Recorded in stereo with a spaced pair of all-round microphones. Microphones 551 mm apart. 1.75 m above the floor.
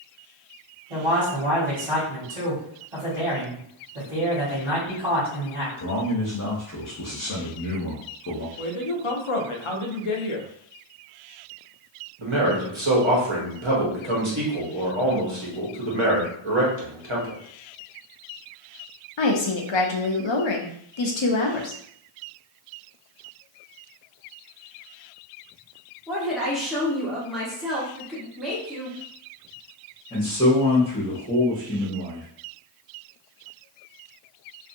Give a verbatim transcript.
There was the wild excitement, too, of the daring, the fear that they might be caught in the act. Along in his nostrils was the scent of Numa. Where did you come from, and how did you get here? The merit of so offering the pebble becomes equal, or almost equal, to the merit of erecting the temple. I have seen it gradually lowering, these two hours. What had I shown you of myself that could make you? And so on through the whole of human life.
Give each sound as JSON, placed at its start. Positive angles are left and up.
{"t": 0.9, "sound": "a man speaking", "side_deg": -60, "distance_m": 1.6}
{"t": 5.8, "sound": "a man speaking", "side_deg": 35, "distance_m": 0.6}
{"t": 8.6, "sound": "a man speaking", "side_deg": 65, "distance_m": 0.6}
{"t": 12.2, "sound": "a man speaking", "side_deg": -55, "distance_m": 1.0}
{"t": 19.2, "sound": "a woman speaking", "side_deg": 55, "distance_m": 0.6}
{"t": 26.1, "sound": "a woman speaking", "side_deg": 0, "distance_m": 1.1}
{"t": 30.1, "sound": "a man speaking", "side_deg": 15, "distance_m": 1.2}